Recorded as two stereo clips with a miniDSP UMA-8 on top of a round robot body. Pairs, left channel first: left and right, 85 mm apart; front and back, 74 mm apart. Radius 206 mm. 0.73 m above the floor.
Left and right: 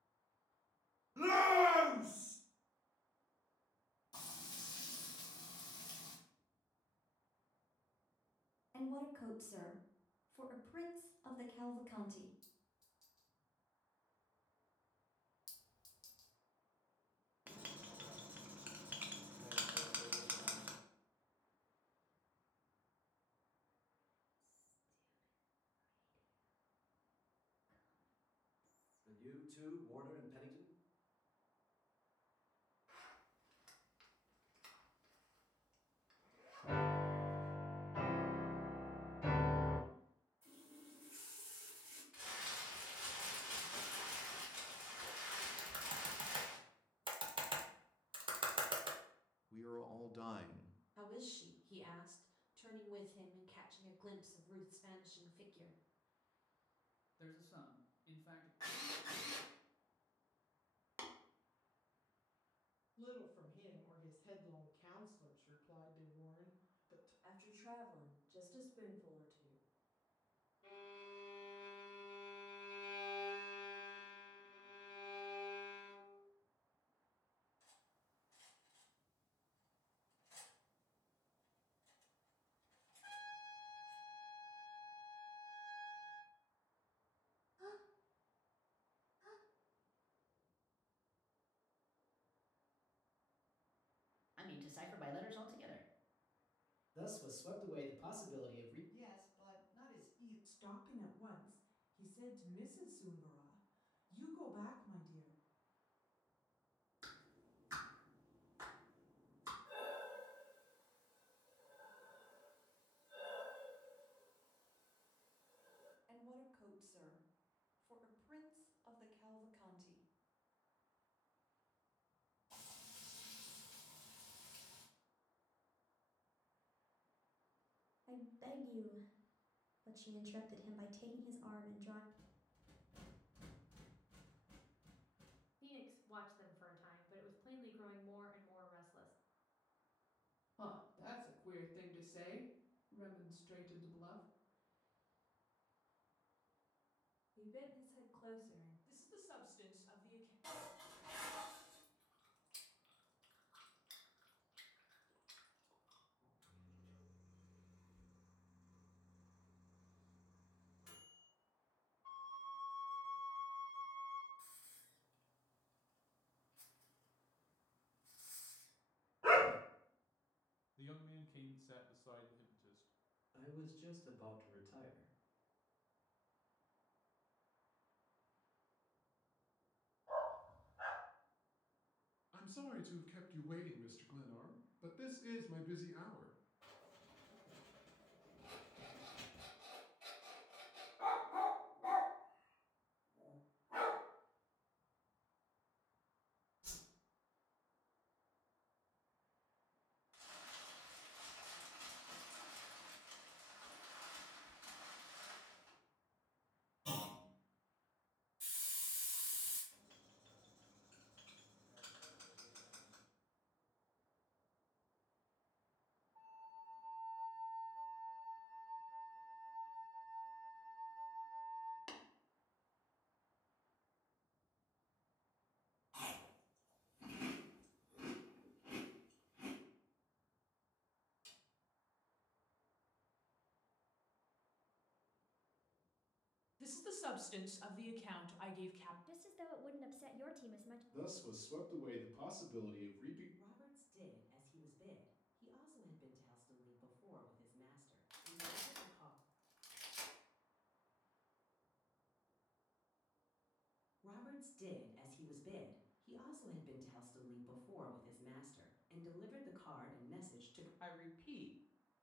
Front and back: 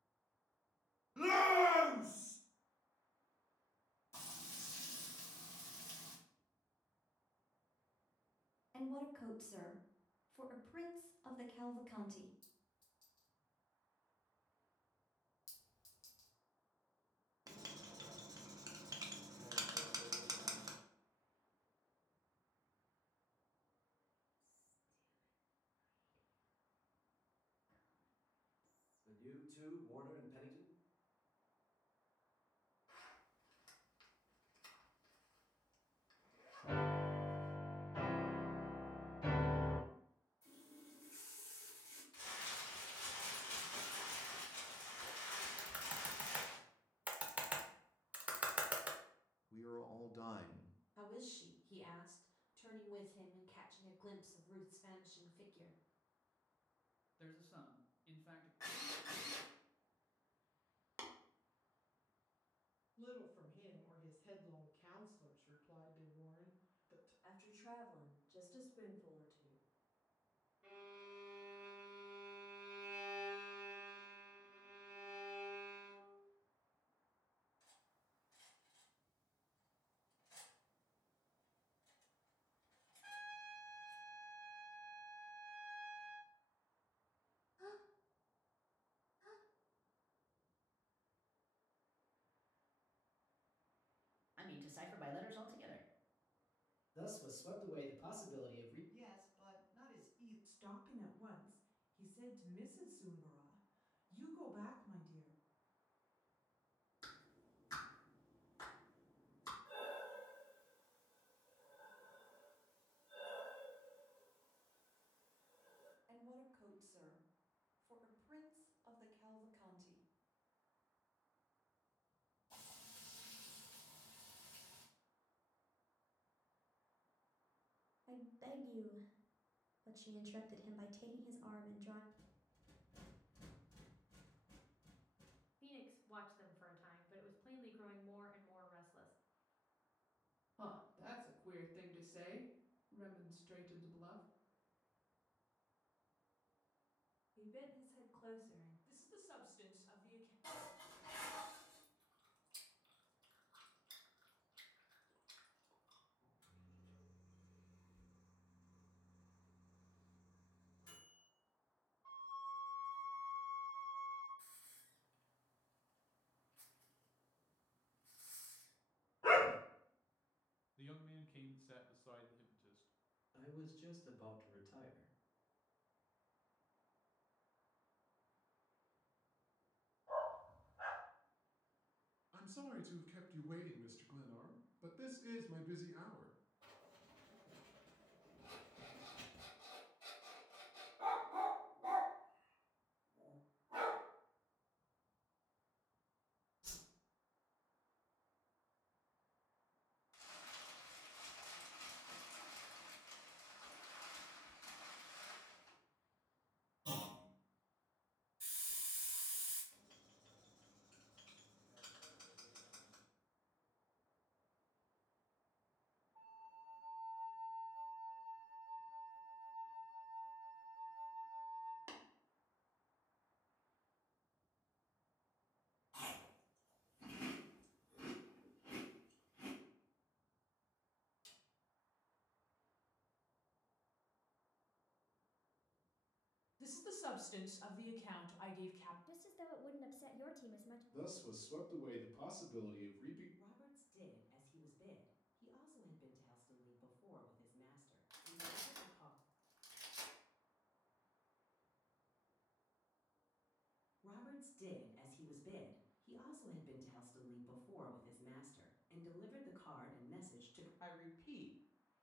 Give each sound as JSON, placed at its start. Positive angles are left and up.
{"t": 1.2, "sound": "a shout", "azimuth_deg": -110, "distance_m": 1.1}
{"t": 4.1, "sound": "frying", "azimuth_deg": 50, "distance_m": 1.0}
{"t": 8.7, "sound": "a woman speaking", "azimuth_deg": 70, "distance_m": 1.1}
{"t": 12.4, "sound": "a clink", "azimuth_deg": -5, "distance_m": 1.4}
{"t": 15.5, "sound": "a clink", "azimuth_deg": 45, "distance_m": 0.5}
{"t": 17.5, "sound": "writing", "azimuth_deg": -155, "distance_m": 0.6}
{"t": 24.4, "sound": "whispering", "azimuth_deg": 0, "distance_m": 2.0}
{"t": 29.1, "sound": "a man speaking", "azimuth_deg": 0, "distance_m": 1.6}
{"t": 32.9, "sound": "a zipper", "azimuth_deg": -10, "distance_m": 1.1}
{"t": 36.6, "sound": "a piano", "azimuth_deg": 20, "distance_m": 1.2}
{"t": 40.4, "sound": "a running tap", "azimuth_deg": -30, "distance_m": 1.9}
{"t": 42.1, "sound": "crumpling", "azimuth_deg": -10, "distance_m": 1.7}
{"t": 45.6, "sound": "typing on a keyboard", "azimuth_deg": -110, "distance_m": 0.5}
{"t": 49.5, "sound": "a man speaking", "azimuth_deg": 0, "distance_m": 0.5}
{"t": 51.0, "sound": "a woman speaking", "azimuth_deg": -20, "distance_m": 1.1}
{"t": 57.2, "sound": "a man speaking", "azimuth_deg": 65, "distance_m": 0.9}
{"t": 58.6, "sound": "a drill", "azimuth_deg": 45, "distance_m": 0.9}
{"t": 61.0, "sound": "tapping", "azimuth_deg": -140, "distance_m": 0.9}
{"t": 63.0, "sound": "a woman speaking", "azimuth_deg": 55, "distance_m": 0.7}
{"t": 67.2, "sound": "a woman speaking", "azimuth_deg": -35, "distance_m": 2.0}
{"t": 70.6, "sound": "a violin", "azimuth_deg": 105, "distance_m": 1.1}
{"t": 77.6, "sound": "cutlery clinking", "azimuth_deg": 30, "distance_m": 1.3}
{"t": 83.0, "sound": "a trumpet", "azimuth_deg": 80, "distance_m": 1.2}
{"t": 87.6, "sound": "a gasp", "azimuth_deg": -40, "distance_m": 1.3}
{"t": 89.2, "sound": "a gasp", "azimuth_deg": -30, "distance_m": 1.9}
{"t": 94.4, "sound": "a man speaking", "azimuth_deg": -155, "distance_m": 1.0}
{"t": 97.0, "sound": "a man speaking", "azimuth_deg": 10, "distance_m": 1.8}
{"t": 98.9, "sound": "a man speaking", "azimuth_deg": 105, "distance_m": 1.3}
{"t": 100.5, "sound": "a woman speaking", "azimuth_deg": 110, "distance_m": 1.3}
{"t": 107.0, "sound": "a clap", "azimuth_deg": -35, "distance_m": 1.6}
{"t": 109.7, "sound": "breathing", "azimuth_deg": -15, "distance_m": 1.2}
{"t": 116.1, "sound": "a woman speaking", "azimuth_deg": -170, "distance_m": 1.2}
{"t": 122.5, "sound": "frying", "azimuth_deg": 5, "distance_m": 1.2}
{"t": 128.1, "sound": "a woman speaking", "azimuth_deg": -140, "distance_m": 0.7}
{"t": 132.1, "sound": "a rattle", "azimuth_deg": -20, "distance_m": 1.9}
{"t": 135.6, "sound": "a woman speaking", "azimuth_deg": 65, "distance_m": 1.0}
{"t": 140.6, "sound": "a woman speaking", "azimuth_deg": 115, "distance_m": 1.0}
{"t": 147.4, "sound": "a woman speaking", "azimuth_deg": 50, "distance_m": 1.1}
{"t": 148.9, "sound": "a woman speaking", "azimuth_deg": 50, "distance_m": 1.2}
{"t": 150.4, "sound": "dishes clattering", "azimuth_deg": 0, "distance_m": 1.5}
{"t": 151.8, "sound": "chewing", "azimuth_deg": -170, "distance_m": 1.0}
{"t": 156.2, "sound": "a microwave", "azimuth_deg": -5, "distance_m": 1.7}
{"t": 162.0, "sound": "a flute", "azimuth_deg": 20, "distance_m": 1.6}
{"t": 164.4, "sound": "a hiss", "azimuth_deg": 45, "distance_m": 1.0}
{"t": 169.2, "sound": "a dog barking", "azimuth_deg": -30, "distance_m": 1.6}
{"t": 170.8, "sound": "a man speaking", "azimuth_deg": 70, "distance_m": 0.6}
{"t": 173.3, "sound": "a man speaking", "azimuth_deg": 30, "distance_m": 1.6}
{"t": 180.1, "sound": "a dog barking", "azimuth_deg": 20, "distance_m": 1.1}
{"t": 182.3, "sound": "a man speaking", "azimuth_deg": 150, "distance_m": 0.9}
{"t": 186.6, "sound": "writing", "azimuth_deg": 180, "distance_m": 0.9}
{"t": 188.4, "sound": "an alarm clock", "azimuth_deg": -10, "distance_m": 1.8}
{"t": 191.0, "sound": "a dog barking", "azimuth_deg": 165, "distance_m": 0.7}
{"t": 196.6, "sound": "a whoosh", "azimuth_deg": -20, "distance_m": 1.4}
{"t": 200.1, "sound": "crumpling", "azimuth_deg": -30, "distance_m": 1.8}
{"t": 206.8, "sound": "a clunk", "azimuth_deg": 175, "distance_m": 0.9}
{"t": 208.4, "sound": "a hiss", "azimuth_deg": -135, "distance_m": 0.5}
{"t": 209.7, "sound": "writing", "azimuth_deg": 30, "distance_m": 0.6}
{"t": 216.2, "sound": "a flute", "azimuth_deg": -135, "distance_m": 0.5}
{"t": 221.9, "sound": "tapping", "azimuth_deg": 175, "distance_m": 1.0}
{"t": 225.9, "sound": "chewing", "azimuth_deg": -10, "distance_m": 1.4}
{"t": 231.2, "sound": "a snare drum", "azimuth_deg": -30, "distance_m": 1.2}
{"t": 236.6, "sound": "a woman speaking", "azimuth_deg": 5, "distance_m": 0.8}
{"t": 239.1, "sound": "a woman speaking", "azimuth_deg": -10, "distance_m": 0.6}
{"t": 240.9, "sound": "a man speaking", "azimuth_deg": -15, "distance_m": 1.2}
{"t": 243.4, "sound": "a woman speaking", "azimuth_deg": -30, "distance_m": 1.5}
{"t": 248.1, "sound": "crushing", "azimuth_deg": -175, "distance_m": 1.2}
{"t": 254.0, "sound": "a woman speaking", "azimuth_deg": 5, "distance_m": 1.2}
{"t": 260.8, "sound": "a woman speaking", "azimuth_deg": 20, "distance_m": 0.9}